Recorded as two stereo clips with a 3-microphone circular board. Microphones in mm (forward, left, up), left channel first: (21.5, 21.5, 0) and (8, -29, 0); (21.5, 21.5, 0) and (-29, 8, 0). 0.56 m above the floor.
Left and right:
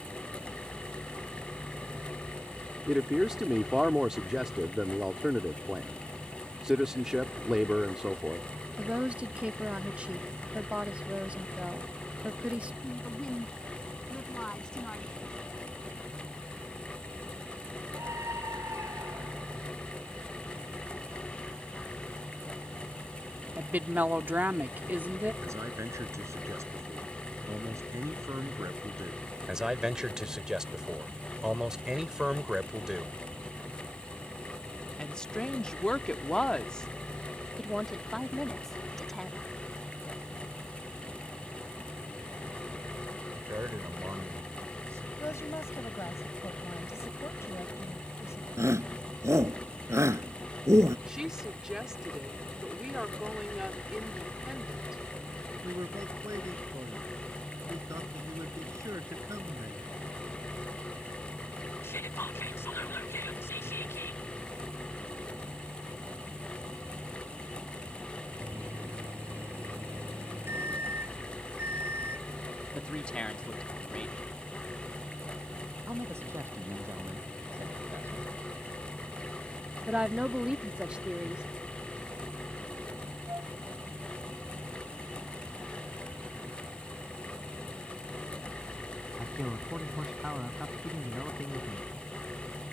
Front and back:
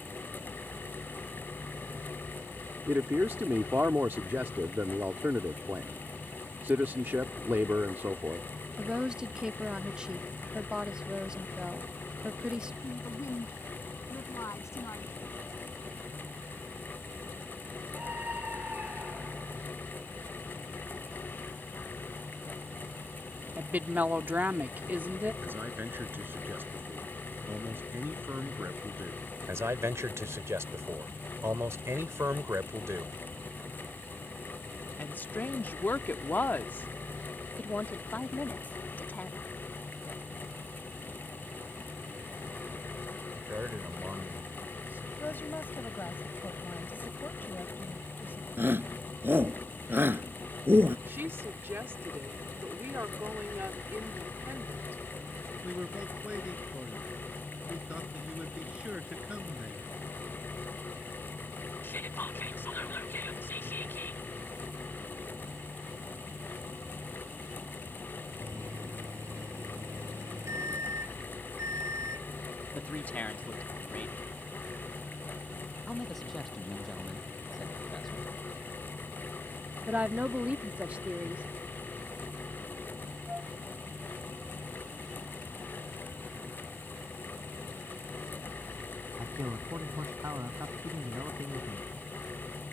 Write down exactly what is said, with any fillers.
It appears to me far more suggestive than the alternative plan. Citizenship, labor, and so forth. A rose did caper on her cheek. Her bodice rose and fell. Her pretty scream of wind with lies tonight. A bit melodramatic, isn't it? As I ventured to suggest before, almost any firm grip will do. As I ventured to suggest before, almost any firm grip will do. And strange work it was. It wanted five minutes to ten. Prepared in a morning. Suppose you must have a glass of port wine to support you. She suggested it, but we are going up independent. We were both waiting for you. We thought that you would be sure to come there. The three Terrans looked outraged. I'll make a suggestion, young gentlemen, said the professor. But I have no belief in such theories. I feel a forty horsepower of upheating developing within.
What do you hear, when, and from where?
2.9 s a man speaking: 175° right
8.8 s a woman speaking: 125° right
12.8 s a woman speaking: straight ahead
17.9 s a scream: 105° right
23.6 s a woman speaking: 135° right
25.4 s a man speaking: 120° right
29.5 s a man speaking: straight behind
35.0 s a woman speaking: 15° left
37.6 s a woman speaking: 5° right
43.3 s a man speaking: 115° right
45.2 s a woman speaking: 60° left
48.6 s a shout: 120° right
51.1 s a woman speaking: 175° right
55.6 s a man speaking: 95° right
61.8 s whispering: 55° left
68.4 s a microwave: 145° right
72.8 s a man speaking: 30° left
75.9 s a man speaking: 70° right
79.9 s a woman speaking: 150° right
83.3 s a flute: 105° right
89.2 s a man speaking: straight behind